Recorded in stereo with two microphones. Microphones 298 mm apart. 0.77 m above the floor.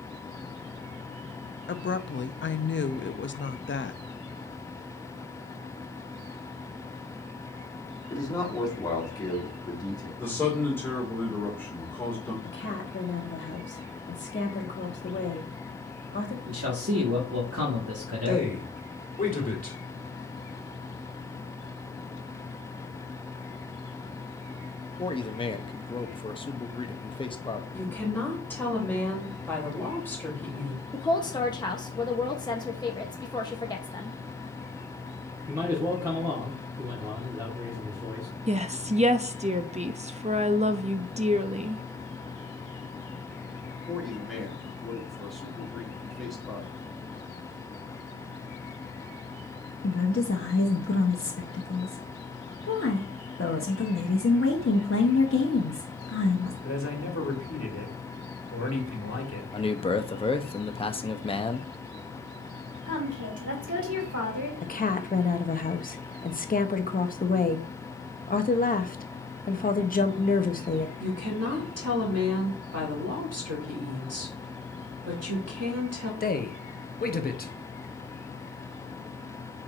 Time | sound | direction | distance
1.7 | a woman speaking | 40° left (ahead or behind) | 0.5 m
8.1 | a man speaking | 15° left (ahead or behind) | 2.0 m
10.2 | a man speaking | 10° left (ahead or behind) | 2 m
12.4 | a woman speaking | 40° left (ahead or behind) | 1.5 m
16.4 | a man speaking | 55° right (ahead or behind) | 1.5 m
18.2 | a man speaking | 25° left (ahead or behind) | 2.5 m
25.0 | a man speaking | 15° left (ahead or behind) | 0.6 m
27.7 | a woman speaking | 5° left (ahead or behind) | 3 m
30.9 | a woman speaking | 15° left (ahead or behind) | 0.8 m
35.5 | a man speaking | 10° right (ahead or behind) | 1.6 m
38.5 | a woman speaking | 25° right (ahead or behind) | 0.5 m
43.9 | a man speaking | centre (ahead or behind) | 2 m
49.8 | a woman speaking | 45° left (ahead or behind) | 1.0 m
56.6 | a man speaking | 45° left (ahead or behind) | 1.9 m
59.5 | a man speaking | 20° left (ahead or behind) | 0.7 m
62.9 | a woman speaking | 75° right (ahead or behind) | 2.5 m
64.6 | a woman speaking | 30° left (ahead or behind) | 0.7 m
71.0 | a woman speaking | 55° right (ahead or behind) | 2.5 m
76.2 | a man speaking | 30° left (ahead or behind) | 0.9 m